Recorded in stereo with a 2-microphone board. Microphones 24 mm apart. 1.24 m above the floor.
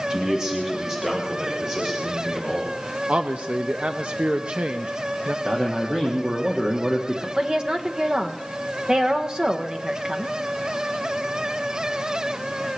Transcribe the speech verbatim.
To me, it seems at least doubtful that it possessed anything at all. Obviously, the atmosphere had changed. Lestat and Irene were wondering what had become. But he has not been here long. They are all so when he first comes.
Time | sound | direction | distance
0.1 | a man speaking | 25° right (ahead or behind) | 2.5 m
3.1 | a man speaking | 55° right (ahead or behind) | 0.7 m
5.5 | a man speaking | 30° right (ahead or behind) | 1.8 m
7.4 | a woman speaking | 30° right (ahead or behind) | 1.3 m